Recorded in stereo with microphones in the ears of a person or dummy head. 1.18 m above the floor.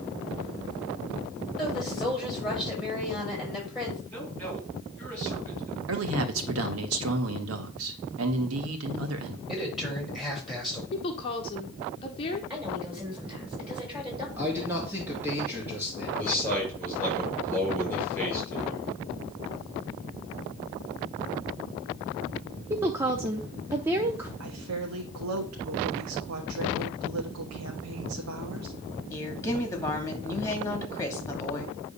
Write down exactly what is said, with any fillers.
So the soldiers rushed at Mariana and the prince... No, no, you're a servant. Early habits predominate strongly in dogs, and indeed in other animals. It had turned half past... People called him a beer. I know he goes in sometimes because I try to dump him. I did not think of danger just then. The sight was like a blow in the face to him. People called him a very... I fairly gloat over these quadrennial political campaigns of ours. Here, give me the varmint and you hang on to Chris, my boy.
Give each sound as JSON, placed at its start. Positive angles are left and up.
{"t": 1.6, "sound": "a woman speaking", "side_deg": 0, "distance_m": 6.0}
{"t": 4.1, "sound": "a man speaking", "side_deg": 5, "distance_m": 7.0}
{"t": 5.9, "sound": "a man speaking", "side_deg": -75, "distance_m": 1.5}
{"t": 9.5, "sound": "a man speaking", "side_deg": 0, "distance_m": 6.0}
{"t": 10.9, "sound": "a woman speaking", "side_deg": 30, "distance_m": 1.3}
{"t": 12.5, "sound": "a woman speaking", "side_deg": -10, "distance_m": 7.5}
{"t": 14.4, "sound": "a man speaking", "side_deg": -10, "distance_m": 1.8}
{"t": 16.2, "sound": "a man speaking", "side_deg": 10, "distance_m": 6.0}
{"t": 22.7, "sound": "a woman speaking", "side_deg": -15, "distance_m": 0.7}
{"t": 24.4, "sound": "a woman speaking", "side_deg": -85, "distance_m": 1.3}
{"t": 29.1, "sound": "a woman speaking", "side_deg": 15, "distance_m": 2.5}